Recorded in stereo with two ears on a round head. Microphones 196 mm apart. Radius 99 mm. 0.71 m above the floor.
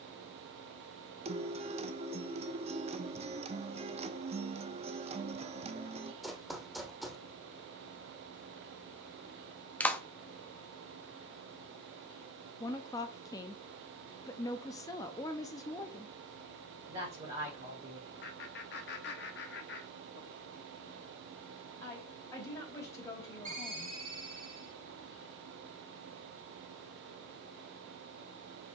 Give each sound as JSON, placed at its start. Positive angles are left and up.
{"t": 1.2, "sound": "a guitar", "side_deg": -30, "distance_m": 0.8}
{"t": 6.2, "sound": "running footsteps", "side_deg": 0, "distance_m": 1.4}
{"t": 9.8, "sound": "a clap", "side_deg": 5, "distance_m": 0.8}
{"t": 12.6, "sound": "a woman speaking", "side_deg": 15, "distance_m": 0.6}
{"t": 16.9, "sound": "a man speaking", "side_deg": -25, "distance_m": 2.5}
{"t": 18.2, "sound": "laughter", "side_deg": 55, "distance_m": 0.8}
{"t": 21.8, "sound": "a woman speaking", "side_deg": 15, "distance_m": 3.5}
{"t": 23.4, "sound": "a ringtone", "side_deg": -40, "distance_m": 4.0}